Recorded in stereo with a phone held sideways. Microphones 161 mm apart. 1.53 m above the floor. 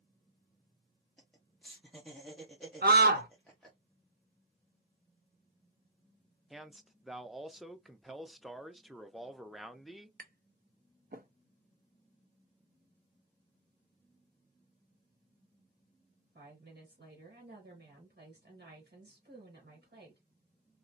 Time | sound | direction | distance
1.2 | laughter | centre (ahead or behind) | 0.9 m
2.8 | a scream | 70° right (ahead or behind) | 1.0 m
6.5 | a man speaking | centre (ahead or behind) | 0.6 m
10.2 | tapping | 60° right (ahead or behind) | 0.6 m
16.4 | a woman speaking | 80° right | 1.6 m